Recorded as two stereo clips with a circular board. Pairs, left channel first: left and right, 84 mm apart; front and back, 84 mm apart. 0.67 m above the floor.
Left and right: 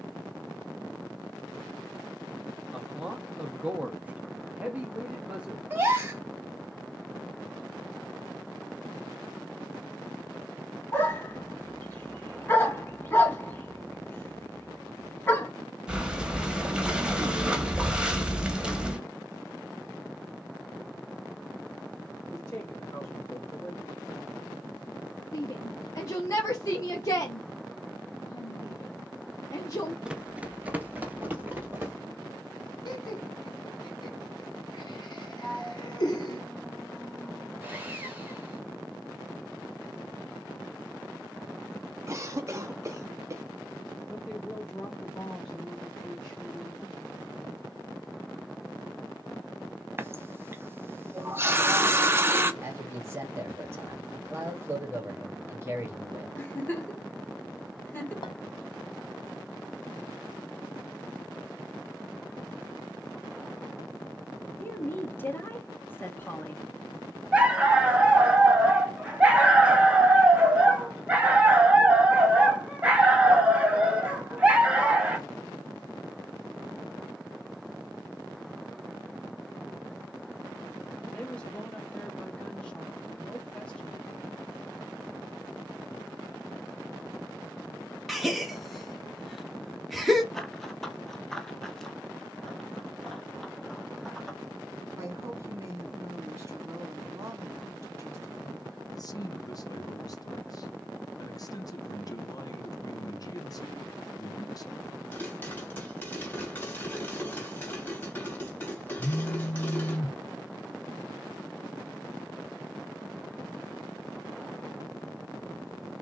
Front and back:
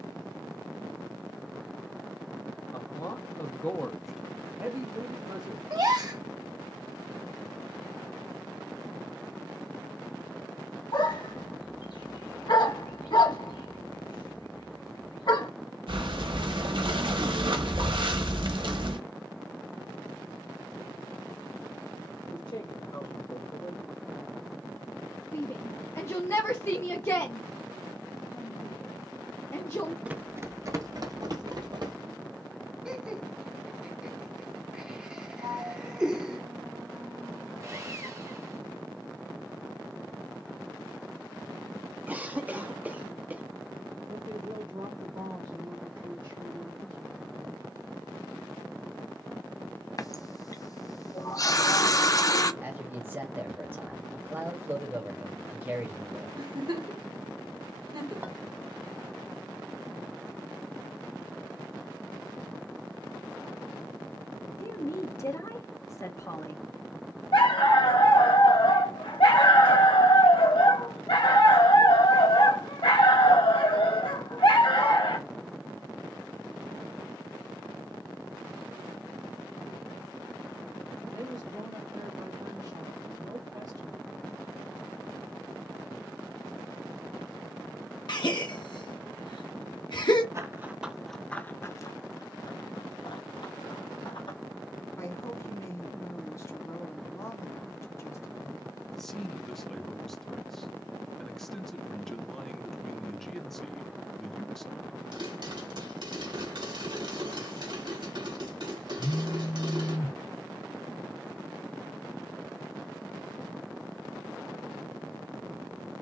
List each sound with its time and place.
2.7 s a man speaking: 10° right, 1.1 m; by 5.6 s 165° right, 1.3 m
5.7 s a gasp: 150° right, 1.3 m
10.9 s a dog barking: 25° left, 2 m
15.9 s breathing: 170° right, 0.9 m
22.3 s a man speaking: 20° left, 1.7 m
25.3 s a shout: 50° left, 0.7 m
30.1 s running footsteps: 145° right, 0.6 m; by 31.9 s 155° right, 1.5 m
32.9 s laughter: 105° left, 1.1 m
35.4 s a flute: 175° left, 1.7 m
37.6 s sawing: 150° right, 1.5 m
42.1 s a cough: 120° right, 0.6 m
44.1 s a woman speaking: 170° left, 2 m
50.0 s a running tap: 35° right, 0.5 m
52.6 s a man speaking: 130° right, 1.3 m
56.4 s a giggle: 160° left, 3 m
58.2 s a clink: 115° left, 0.7 m
64.6 s a woman speaking: 35° left, 1.0 m
67.3 s a dog barking: 15° right, 1.3 m
81.1 s a woman speaking: 165° left, 1.6 m
88.1 s a gasp: straight ahead, 1.1 m
90.3 s running footsteps: 175° left, 0.7 m; by 94.4 s 5° left, 2.0 m
95.0 s a woman speaking: 45° right, 1.6 m
98.9 s a man speaking: 85° left, 0.8 m
105.1 s a pop: 160° left, 3 m
109.0 s a phone buzzing: 55° left, 0.5 m